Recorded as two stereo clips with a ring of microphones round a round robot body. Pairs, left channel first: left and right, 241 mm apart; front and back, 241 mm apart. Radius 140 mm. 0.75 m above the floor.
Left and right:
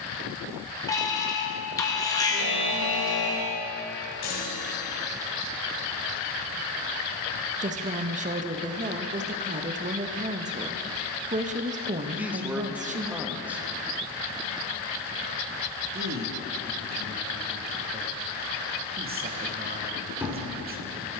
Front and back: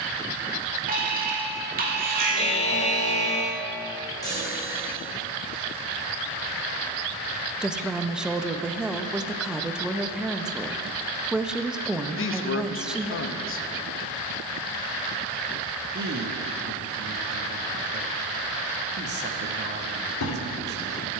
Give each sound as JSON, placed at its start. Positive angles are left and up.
{"t": 0.9, "sound": "an alarm", "azimuth_deg": 160, "distance_m": 1.4}
{"t": 2.4, "sound": "a buzzer", "azimuth_deg": -65, "distance_m": 0.8}
{"t": 4.2, "sound": "a chime", "azimuth_deg": 75, "distance_m": 1.8}
{"t": 7.6, "sound": "a woman speaking", "azimuth_deg": -95, "distance_m": 0.5}
{"t": 12.2, "sound": "a man speaking", "azimuth_deg": -10, "distance_m": 0.6}
{"t": 15.9, "sound": "a man speaking", "azimuth_deg": -140, "distance_m": 1.1}
{"t": 20.2, "sound": "a door slam", "azimuth_deg": -10, "distance_m": 1.3}